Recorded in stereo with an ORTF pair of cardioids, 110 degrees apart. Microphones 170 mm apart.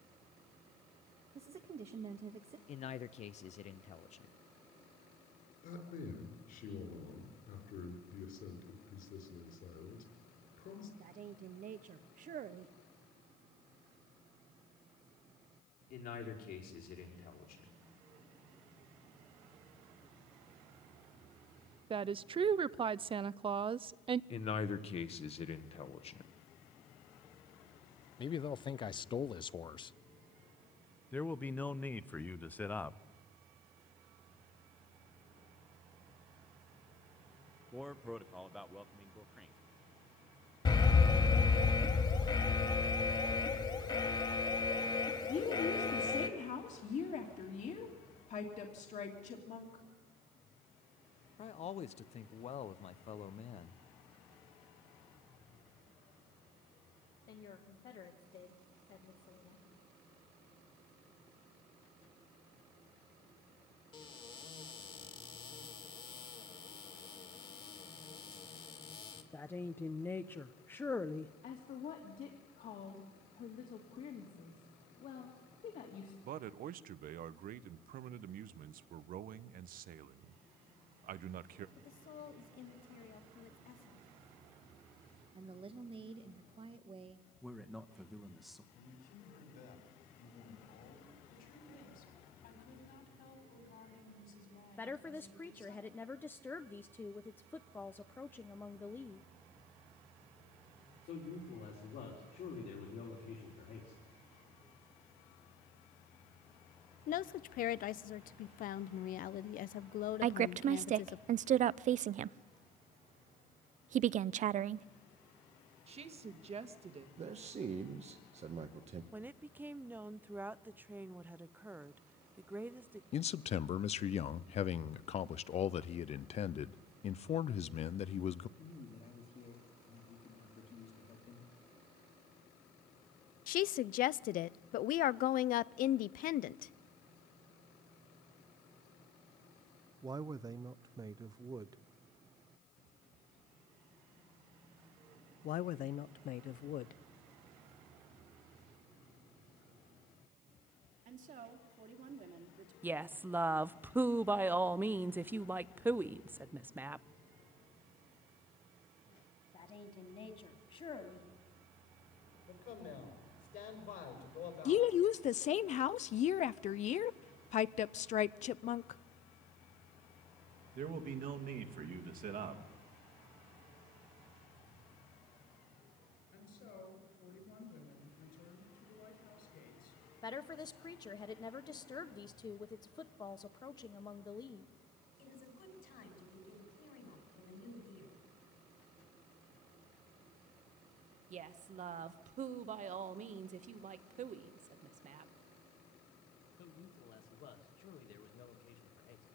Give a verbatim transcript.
This is a condition known to have existed. In neither case is it intelligent. That man, she went on, after the assent of his listening silence, promised... That ain't in nature, surely. In neither case is it intelligent. That is true, replied Santa Claus, and... In neither case is it intelligent. Maybe they'll think I stole his horse. There will be no need for you to sit up. More protocol about welcoming Gorkrane. You use the same house year after year? Piped up Striped Chipmunk. Try always to think well of my fellow man. And your Confederates did, said Miss Selena. That ain't in nature, surely. As for what Dick called her little queernesses, well, we got used to it. But at Oyster Bay, our great and permanent amusements were rowing and sailing. I do not care. But the soul is immaterial from its essence. And the little maid in her quiet way. Were it not for villainous soul. I could not help regarding Missus Long. Better for this creature had it never disturbed these two with its footfalls approaching among the leaves. So youthful as he was, surely there was no occasion for haste. No such paradises are to be found in reality as have glowed. I gripped my stick and stood up facing him. He began chattering. She suggested it. There seems, said Michael Tim. When it became known throughout the train what had occurred, the greatest... In September, Mister Young, having accomplished all that he had intended, informed his men that he was... Go She suggested it, but we are going up independent. Why were they not made of wood? Why were they not made of wood? And so, forty-one women... Yes, love, poo by all means if you like pooing, said Miss Mapp. That ain't in nature, surely. Well, come now. Stand by to go about. You use the same house year after year? Piped up Striped Chipmunk. There will be no need for you to sit up. And so, forty-one women returned to the White House gates. Better for this creature had it never disturbed these two with its footfalls approaching among the leaves. It is a good time to begin clearing up for the new year. Yes, love, poo by all means if you like pooing, said Miss Mapp. So youthful as he was, surely there was no occasion for haste.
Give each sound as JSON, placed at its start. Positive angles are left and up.
{"t": 1.4, "sound": "a woman speaking", "azimuth_deg": -45, "distance_m": 1.3}
{"t": 2.7, "sound": "a man speaking", "azimuth_deg": 45, "distance_m": 0.7}
{"t": 5.6, "sound": "a man speaking", "azimuth_deg": 60, "distance_m": 6.0}
{"t": 11.0, "sound": "a woman speaking", "azimuth_deg": -55, "distance_m": 0.9}
{"t": 15.9, "sound": "a man speaking", "azimuth_deg": 70, "distance_m": 5.0}
{"t": 21.9, "sound": "a woman speaking", "azimuth_deg": -35, "distance_m": 0.6}
{"t": 24.3, "sound": "a man speaking", "azimuth_deg": 40, "distance_m": 1.6}
{"t": 28.2, "sound": "a man speaking", "azimuth_deg": 30, "distance_m": 0.6}
{"t": 31.1, "sound": "a man speaking", "azimuth_deg": 10, "distance_m": 0.8}
{"t": 37.7, "sound": "a man speaking", "azimuth_deg": 0, "distance_m": 1.0}
{"t": 40.6, "sound": "an alarm", "azimuth_deg": 30, "distance_m": 2.5}
{"t": 45.3, "sound": "a woman speaking", "azimuth_deg": 50, "distance_m": 3.0}
{"t": 51.4, "sound": "a man speaking", "azimuth_deg": 45, "distance_m": 1.0}
{"t": 57.3, "sound": "a woman speaking", "azimuth_deg": 60, "distance_m": 2.5}
{"t": 63.9, "sound": "a cupboard door", "azimuth_deg": 30, "distance_m": 2.5}
{"t": 69.3, "sound": "a woman speaking", "azimuth_deg": 15, "distance_m": 0.8}
{"t": 71.4, "sound": "a woman speaking", "azimuth_deg": 60, "distance_m": 3.0}
{"t": 76.2, "sound": "a man speaking", "azimuth_deg": -65, "distance_m": 0.9}
{"t": 81.8, "sound": "a woman speaking", "azimuth_deg": 65, "distance_m": 3.0}
{"t": 85.3, "sound": "a woman speaking", "azimuth_deg": -35, "distance_m": 1.7}
{"t": 87.4, "sound": "a man speaking", "azimuth_deg": 0, "distance_m": 1.5}
{"t": 88.7, "sound": "a man speaking", "azimuth_deg": 65, "distance_m": 5.5}
{"t": 91.3, "sound": "a woman speaking", "azimuth_deg": 70, "distance_m": 7.0}
{"t": 94.8, "sound": "a woman speaking", "azimuth_deg": 15, "distance_m": 0.7}
{"t": 101.0, "sound": "a man speaking", "azimuth_deg": 70, "distance_m": 4.5}
{"t": 107.1, "sound": "a woman speaking", "azimuth_deg": 60, "distance_m": 0.8}
{"t": 110.2, "sound": "a woman speaking", "azimuth_deg": -50, "distance_m": 0.5}
{"t": 115.9, "sound": "a woman speaking", "azimuth_deg": -40, "distance_m": 1.8}
{"t": 117.2, "sound": "a man speaking", "azimuth_deg": -45, "distance_m": 1.3}
{"t": 119.1, "sound": "a woman speaking", "azimuth_deg": -10, "distance_m": 0.6}
{"t": 123.1, "sound": "a man speaking", "azimuth_deg": 45, "distance_m": 0.7}
{"t": 128.6, "sound": "a man speaking", "azimuth_deg": 40, "distance_m": 2.5}
{"t": 133.5, "sound": "a woman speaking", "azimuth_deg": 60, "distance_m": 0.6}
{"t": 140.0, "sound": "a man speaking", "azimuth_deg": -25, "distance_m": 0.6}
{"t": 145.4, "sound": "a man speaking", "azimuth_deg": 60, "distance_m": 0.6}
{"t": 151.1, "sound": "a woman speaking", "azimuth_deg": -55, "distance_m": 2.5}
{"t": 152.8, "sound": "a woman speaking", "azimuth_deg": -10, "distance_m": 0.6}
{"t": 159.5, "sound": "a woman speaking", "azimuth_deg": 35, "distance_m": 3.0}
{"t": 162.5, "sound": "a man speaking", "azimuth_deg": 65, "distance_m": 5.5}
{"t": 164.7, "sound": "a woman speaking", "azimuth_deg": 50, "distance_m": 0.6}
{"t": 170.8, "sound": "a man speaking", "azimuth_deg": -60, "distance_m": 2.5}
{"t": 176.3, "sound": "a woman speaking", "azimuth_deg": 65, "distance_m": 7.5}
{"t": 180.2, "sound": "a woman speaking", "azimuth_deg": 25, "distance_m": 1.5}
{"t": 185.2, "sound": "a woman speaking", "azimuth_deg": 70, "distance_m": 7.0}
{"t": 191.3, "sound": "a woman speaking", "azimuth_deg": -50, "distance_m": 1.4}
{"t": 196.6, "sound": "a man speaking", "azimuth_deg": 70, "distance_m": 2.5}